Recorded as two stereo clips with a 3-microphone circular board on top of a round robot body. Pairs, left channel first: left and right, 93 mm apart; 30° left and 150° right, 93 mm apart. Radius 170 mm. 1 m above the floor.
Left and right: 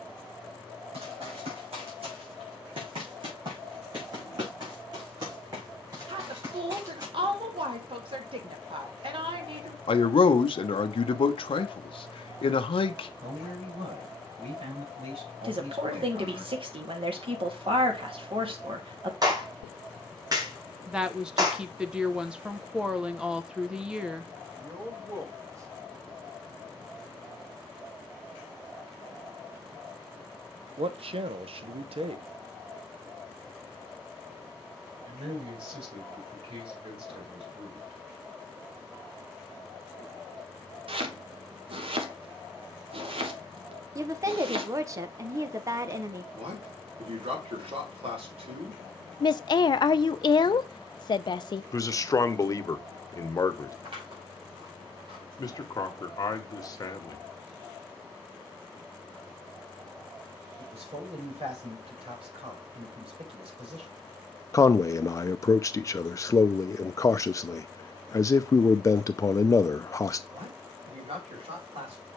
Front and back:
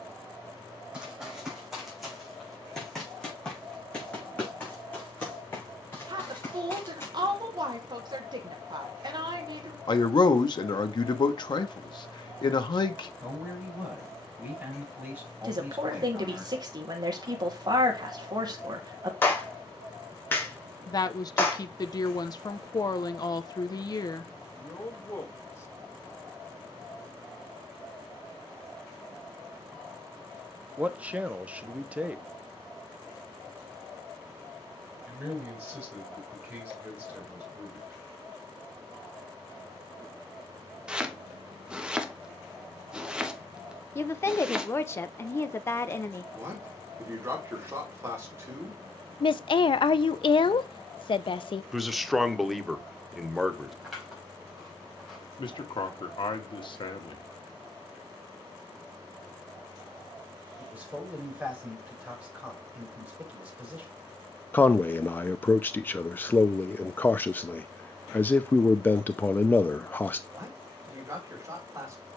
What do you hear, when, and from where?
0.9 s running footsteps: 70° right, 3 m; by 7.1 s 35° right, 5 m
6.1 s a woman speaking: 110° right, 2 m
9.9 s a man speaking: 70° left, 0.8 m
13.2 s a man speaking: 75° right, 6 m
15.4 s a woman speaking: 105° right, 2 m
19.2 s a clap: 40° right, 2.5 m
20.9 s a woman speaking: 10° right, 0.8 m
24.6 s a man speaking: 30° right, 1.6 m
30.8 s a man speaking: 75° right, 0.5 m
35.0 s a man speaking: 75° right, 6 m
40.9 s chopping: 70° right, 1.1 m
44.0 s a woman speaking: 35° right, 0.7 m
46.3 s a man speaking: 85° right, 3.5 m
49.2 s a woman speaking: 55° left, 0.6 m
51.7 s a man speaking: 120° left, 1.0 m
53.8 s scissors: 60° right, 4 m
55.4 s a man speaking: 50° left, 1.5 m
60.6 s a man speaking: 75° right, 5.5 m
64.5 s a man speaking: 85° left, 0.7 m
70.3 s a man speaking: 90° right, 4 m